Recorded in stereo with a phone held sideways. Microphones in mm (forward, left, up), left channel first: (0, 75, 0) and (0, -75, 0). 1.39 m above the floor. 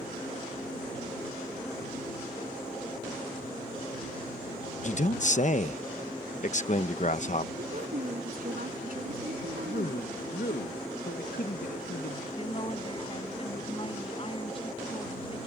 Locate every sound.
4.8 s a man speaking: 55° left (ahead or behind)
7.6 s a woman speaking: 70° right (ahead or behind)
9.4 s a man speaking: 80° left
12.4 s a woman speaking: 35° left (ahead or behind)